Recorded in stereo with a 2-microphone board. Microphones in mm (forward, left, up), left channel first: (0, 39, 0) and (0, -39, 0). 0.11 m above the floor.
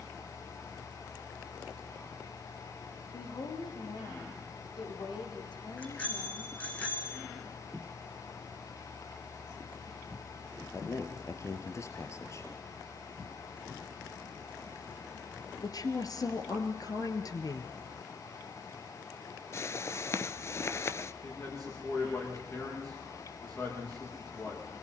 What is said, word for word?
Behold now, it waves its orange hand. That warmth that came from this passage. But you are so unkind to me. He's been disappointed by his parents, decided to assist his wife.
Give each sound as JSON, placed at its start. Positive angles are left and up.
{"t": 3.1, "sound": "a woman speaking", "side_deg": 75, "distance_m": 6.0}
{"t": 5.8, "sound": "a bicycle bell", "side_deg": 20, "distance_m": 4.5}
{"t": 10.7, "sound": "a man speaking", "side_deg": 40, "distance_m": 2.5}
{"t": 15.6, "sound": "a woman speaking", "side_deg": 50, "distance_m": 2.5}
{"t": 19.5, "sound": "a whoosh", "side_deg": 35, "distance_m": 0.8}
{"t": 21.2, "sound": "a man speaking", "side_deg": 35, "distance_m": 8.5}